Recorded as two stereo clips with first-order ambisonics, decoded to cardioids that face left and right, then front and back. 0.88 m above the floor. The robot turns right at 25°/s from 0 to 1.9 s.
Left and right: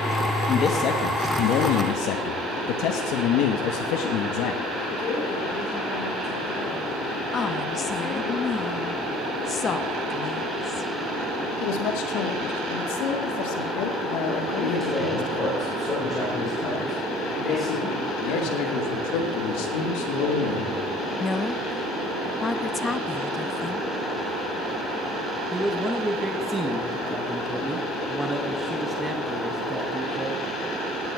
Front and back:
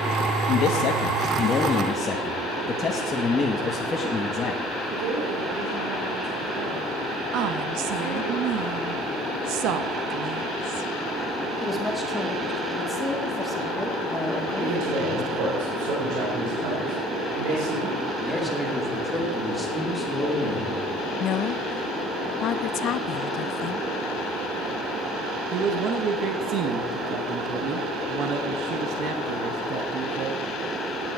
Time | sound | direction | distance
0.5 | a man speaking | 35° left | 0.9 m
4.9 | a woman speaking | 155° left | 2.5 m
7.3 | a woman speaking | 155° left | 1.0 m
11.6 | a woman speaking | 85° left | 2 m
14.6 | a man speaking | 165° left | 4 m
18.2 | a man speaking | 90° left | 2.5 m
21.2 | a woman speaking | 20° left | 0.5 m
25.5 | a man speaking | 170° right | 1.1 m